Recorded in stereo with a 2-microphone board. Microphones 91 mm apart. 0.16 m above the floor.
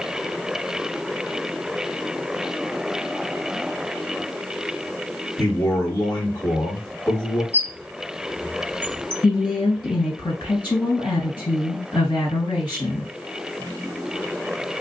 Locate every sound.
5.4 s a man speaking: 15° left (ahead or behind), 2 m
7.5 s a squeak: 25° right (ahead or behind), 1.1 m
9.2 s a woman speaking: 45° left (ahead or behind), 2.5 m